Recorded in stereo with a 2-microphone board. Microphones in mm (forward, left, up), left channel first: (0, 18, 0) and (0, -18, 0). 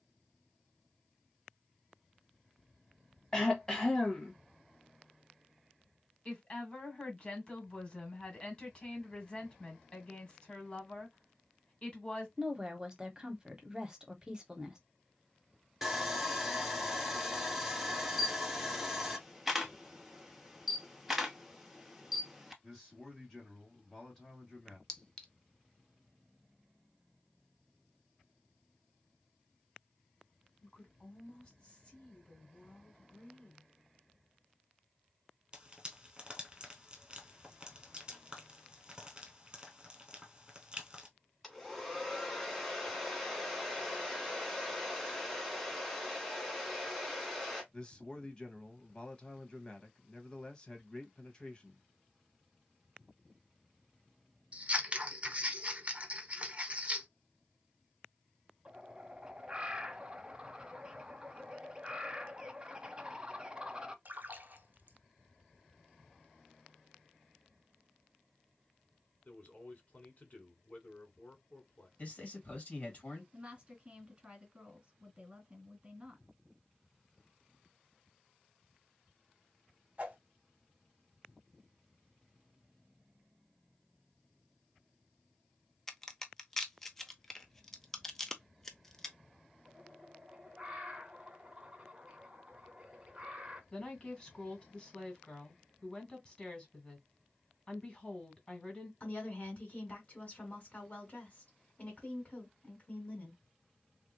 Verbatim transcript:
If ever her gentle bosom had entertained resentment against her lover, it was nowhere was there comfort, rest, or peacefulness. This worthy general, volatile and dramatic. You could almost see the world breathe. This swarthy general, volatile and dramatic, nevertheless had great penetration. There was always plenty to do, whether of work or play. This they supposed he had torn? The master came to try the girls. Would they love him? Would they not? Then I gave scroll to the slave girl, who went upstairs with it. And behold, I heard in... On the other hand, he came back to us from Moscow well dressed, in a clean coat and clean linen.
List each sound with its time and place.
3.3 s throat clearing: 20° left (ahead or behind), 1.1 m
6.2 s a woman speaking: 30° left (ahead or behind), 2 m
12.4 s a woman speaking: 20° right (ahead or behind), 1.0 m
15.8 s sawing: 5° right (ahead or behind), 1.0 m
18.2 s a camera shutter: 10° right (ahead or behind), 0.9 m
22.6 s a man speaking: 10° left (ahead or behind), 1.7 m
24.9 s a clink: 20° left (ahead or behind), 0.7 m
30.6 s a woman speaking: 30° left (ahead or behind), 2 m
35.5 s frying: 20° right (ahead or behind), 1.6 m
41.4 s a hair dryer: 5° left (ahead or behind), 1.2 m
47.7 s a man speaking: 25° left (ahead or behind), 1.0 m
54.5 s scissors: 35° right (ahead or behind), 0.9 m
58.6 s a bird: 20° right (ahead or behind), 0.6 m
64.0 s a splash: 55° right (ahead or behind), 0.6 m
69.2 s a man speaking: 40° left (ahead or behind), 1.7 m
72.0 s a man speaking: 40° left (ahead or behind), 1.9 m
73.3 s a woman speaking: 25° right (ahead or behind), 2 m
80.0 s a whoosh: 40° right (ahead or behind), 0.9 m
85.9 s a crack: 10° left (ahead or behind), 0.7 m
89.7 s a bird: 25° right (ahead or behind), 1.3 m
93.7 s a woman speaking: 25° left (ahead or behind), 2 m
99.0 s a woman speaking: 30° left (ahead or behind), 2 m